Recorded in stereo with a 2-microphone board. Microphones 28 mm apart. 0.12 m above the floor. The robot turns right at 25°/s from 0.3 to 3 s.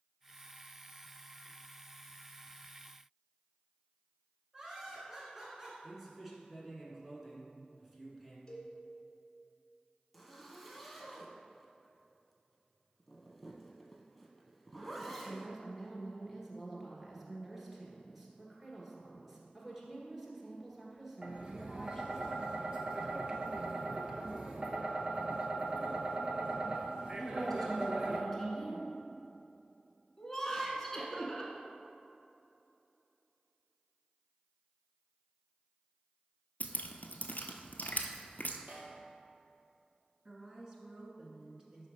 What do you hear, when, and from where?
4.5 s laughter: 20° right (ahead or behind), 1.3 m
5.8 s a man speaking: 10° right (ahead or behind), 1.4 m
8.5 s a cowbell: 20° left (ahead or behind), 1.7 m
10.1 s a zipper: 5° right (ahead or behind), 1.2 m
15.1 s a woman speaking: 10° right (ahead or behind), 1.6 m
21.2 s tapping: 30° right (ahead or behind), 0.8 m
27.2 s a woman speaking: 10° left (ahead or behind), 1.4 m
30.2 s laughter: 15° left (ahead or behind), 1.1 m
36.6 s dripping: 70° left (ahead or behind), 0.6 m
38.7 s a snare drum: 60° right (ahead or behind), 1.9 m
40.2 s a woman speaking: 25° right (ahead or behind), 1.2 m